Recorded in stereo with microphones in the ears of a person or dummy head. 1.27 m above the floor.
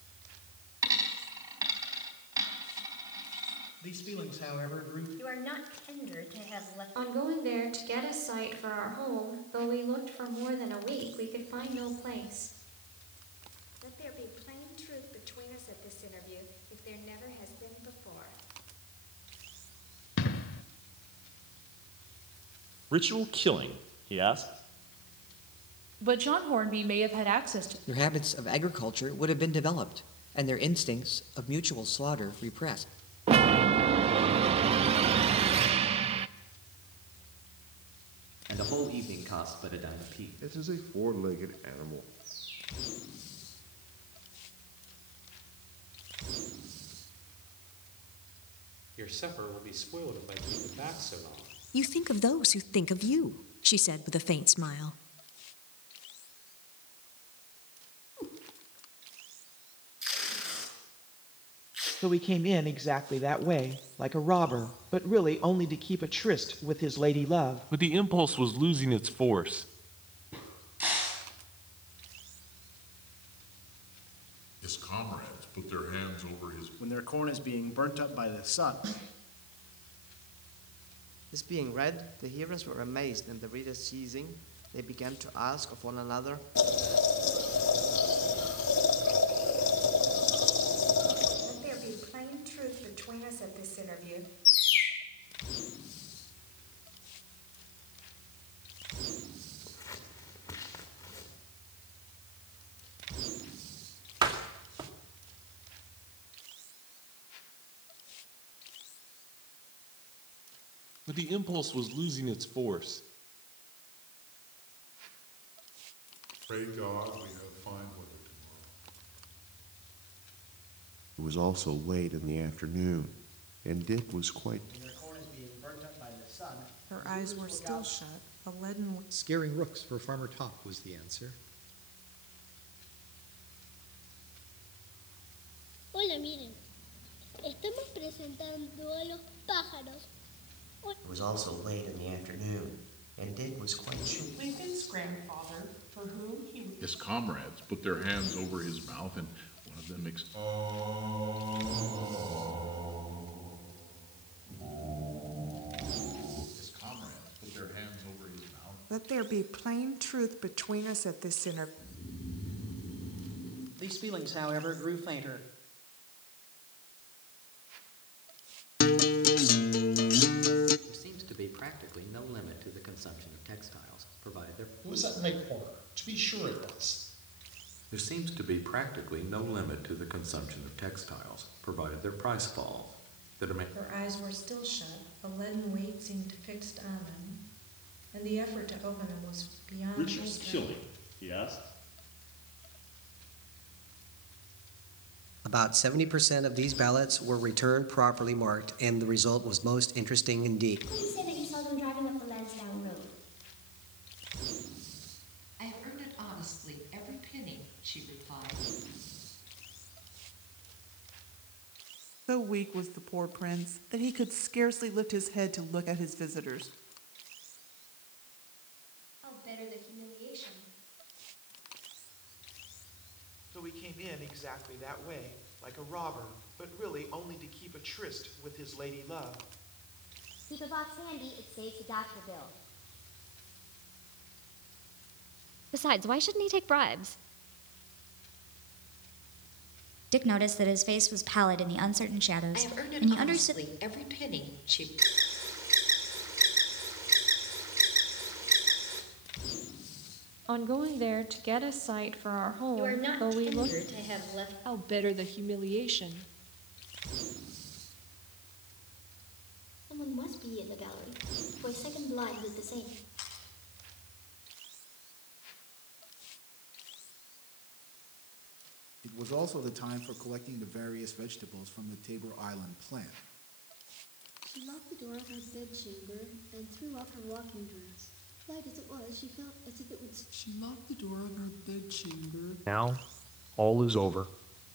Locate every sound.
0.8 s a dropped coin: 20° right (ahead or behind), 3.5 m
3.8 s a man speaking: 45° left (ahead or behind), 6.5 m
5.2 s a woman speaking: 10° left (ahead or behind), 5.5 m
7.0 s a woman speaking: 50° right (ahead or behind), 5 m
13.8 s a woman speaking: 55° left (ahead or behind), 5 m
20.2 s an explosion: 45° left (ahead or behind), 1.3 m
22.9 s a man speaking: 25° right (ahead or behind), 1.4 m
26.0 s a woman speaking: 40° right (ahead or behind), 2 m
27.9 s a man speaking: 30° left (ahead or behind), 1.2 m
33.3 s a chime: 35° right (ahead or behind), 0.7 m
38.5 s a man speaking: 75° right (ahead or behind), 2.5 m
40.4 s a man speaking: 70° right (ahead or behind), 1.6 m
42.2 s a bird: 60° right (ahead or behind), 9 m
49.0 s a man speaking: 45° right (ahead or behind), 4 m
51.7 s a woman speaking: 75° left (ahead or behind), 0.9 m
58.2 s a cat meowing: 10° left (ahead or behind), 5 m
60.0 s tape being pulled: centre (ahead or behind), 6.5 m
62.0 s a man speaking: 5° left (ahead or behind), 0.7 m
67.7 s a man speaking: 5° right (ahead or behind), 0.7 m
70.3 s a crack: 10° right (ahead or behind), 6.5 m
74.6 s a man speaking: 80° left, 5.5 m
76.8 s a man speaking: 85° left, 2 m
78.8 s a snare drum: 80° right, 6.5 m
81.3 s a man speaking: 75° right (ahead or behind), 1.4 m
86.5 s boiling: 85° left, 8 m
91.5 s a woman speaking: 50° right (ahead or behind), 5.5 m
94.5 s a bird: 50° left (ahead or behind), 1.9 m
99.7 s scissors: 20° left (ahead or behind), 3 m
104.2 s a door slam: 25° right (ahead or behind), 2.5 m
111.1 s a man speaking: 20° right (ahead or behind), 1.6 m
116.5 s a man speaking: 65° right (ahead or behind), 5.5 m
121.2 s a man speaking: 45° right (ahead or behind), 1.0 m
124.7 s a man speaking: 5° right (ahead or behind), 10 m
126.9 s a woman speaking: 55° right (ahead or behind), 1.7 m
129.1 s a man speaking: 55° right (ahead or behind), 1.1 m
135.9 s a child speaking: 30° left (ahead or behind), 1.1 m
141.0 s a man speaking: 90° right, 5 m
144.4 s a woman speaking: 35° right (ahead or behind), 7 m
146.8 s a man speaking: 5° right (ahead or behind), 2 m
150.3 s singing: 25° right (ahead or behind), 2.5 m
156.6 s a man speaking: 20° right (ahead or behind), 6.5 m
158.9 s a woman speaking: 65° right (ahead or behind), 1.7 m
161.8 s snoring: 35° left (ahead or behind), 5.5 m
163.8 s a man speaking: 20° right (ahead or behind), 2.5 m
168.8 s a guitar: 45° left (ahead or behind), 0.8 m
170.9 s a man speaking: 70° right (ahead or behind), 3 m
174.8 s a man speaking: 40° right (ahead or behind), 5.5 m
177.9 s a man speaking: 55° right (ahead or behind), 3.5 m
183.8 s a woman speaking: 55° right (ahead or behind), 6.5 m
190.0 s a man speaking: 40° left (ahead or behind), 3 m
195.4 s a man speaking: 75° right (ahead or behind), 1.3 m
200.9 s a woman speaking: 35° left (ahead or behind), 6 m
205.6 s a woman speaking: 45° right (ahead or behind), 9 m
212.3 s a woman speaking: 45° right (ahead or behind), 1.3 m
219.2 s a woman speaking: 60° right (ahead or behind), 8 m
223.5 s a man speaking: 5° left (ahead or behind), 4 m
230.5 s a woman speaking: 25° left (ahead or behind), 2.5 m
235.7 s a woman speaking: 45° right (ahead or behind), 0.5 m
240.1 s a woman speaking: 65° right (ahead or behind), 1.4 m
242.5 s a woman speaking: 50° left (ahead or behind), 4 m
245.0 s an alarm: 15° right (ahead or behind), 3.5 m
250.5 s a woman speaking: 25° right (ahead or behind), 1.6 m
252.8 s a woman speaking: 40° right (ahead or behind), 5 m
254.7 s a woman speaking: 35° right (ahead or behind), 1.4 m
259.9 s a woman speaking: 35° left (ahead or behind), 4 m
263.2 s a camera shutter: 80° left, 6.5 m
269.0 s a man speaking: 60° right (ahead or behind), 1.6 m
274.4 s a woman speaking: 15° right (ahead or behind), 3.5 m
280.3 s a woman speaking: 85° left, 2 m
282.7 s a man speaking: centre (ahead or behind), 0.5 m